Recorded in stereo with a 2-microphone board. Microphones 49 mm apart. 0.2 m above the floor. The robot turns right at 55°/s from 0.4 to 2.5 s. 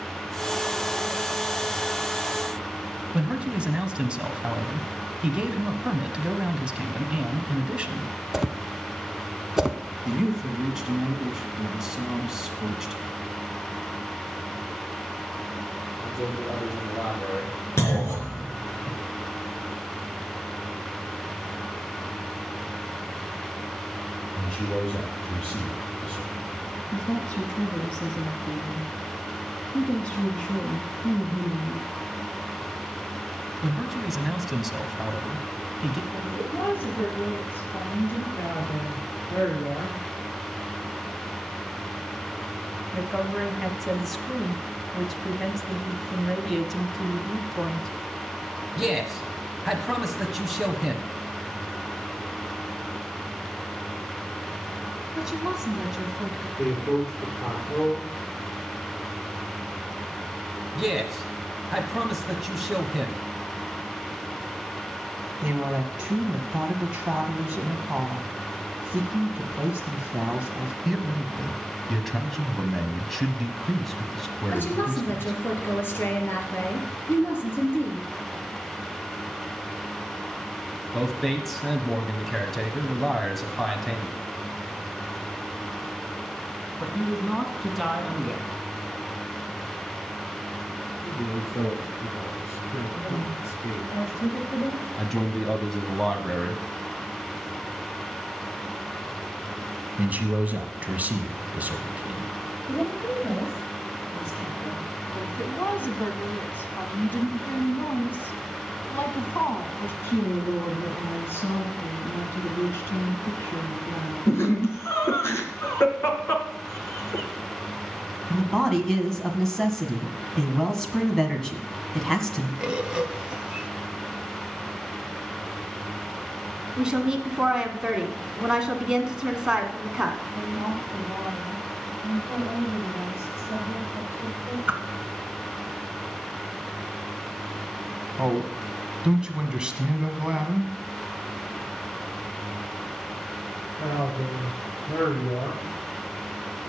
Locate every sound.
3.1 s a man speaking: 20° right (ahead or behind), 1.0 m
8.3 s a whoosh: 10° right (ahead or behind), 0.7 m
10.1 s a man speaking: 10° right (ahead or behind), 1.5 m
16.0 s a man speaking: 65° left (ahead or behind), 6 m
17.8 s a clunk: 65° left (ahead or behind), 3.5 m
24.4 s a man speaking: 15° left (ahead or behind), 3 m
26.9 s a woman speaking: 35° left (ahead or behind), 2 m
33.6 s a man speaking: 5° right (ahead or behind), 1.0 m
36.1 s a woman speaking: 45° left (ahead or behind), 5 m
38.4 s a man speaking: 70° left (ahead or behind), 3 m
42.9 s a woman speaking: 5° left (ahead or behind), 1.2 m
48.8 s a man speaking: centre (ahead or behind), 1.2 m
55.1 s a woman speaking: 10° right (ahead or behind), 1.3 m
56.6 s a man speaking: 15° left (ahead or behind), 4.5 m
60.8 s a man speaking: 5° right (ahead or behind), 1.0 m
65.4 s a woman speaking: 20° right (ahead or behind), 1.2 m
70.8 s a man speaking: 5° left (ahead or behind), 1.2 m
74.5 s a woman speaking: 45° left (ahead or behind), 3 m
80.9 s a man speaking: 5° left (ahead or behind), 1.1 m
86.8 s a man speaking: centre (ahead or behind), 1.5 m
91.0 s a man speaking: 65° left (ahead or behind), 3 m
92.9 s a woman speaking: 75° left (ahead or behind), 5.5 m
95.0 s a man speaking: 5° left (ahead or behind), 1.1 m
100.0 s a man speaking: 35° right (ahead or behind), 1.3 m
102.7 s a woman speaking: 25° left (ahead or behind), 5 m
105.1 s a woman speaking: 40° left (ahead or behind), 1.5 m
110.0 s a woman speaking: 55° left (ahead or behind), 2.5 m
114.3 s laughter: 55° left (ahead or behind), 2.5 m
118.3 s a man speaking: 10° left (ahead or behind), 1.8 m
122.6 s a bird: 20° right (ahead or behind), 0.9 m
126.8 s a woman speaking: 15° right (ahead or behind), 1.7 m
130.3 s a woman speaking: 60° left (ahead or behind), 7 m
134.7 s a whoosh: 25° right (ahead or behind), 1.2 m
138.2 s a man speaking: 15° right (ahead or behind), 1.2 m
143.8 s a man speaking: 80° left, 8 m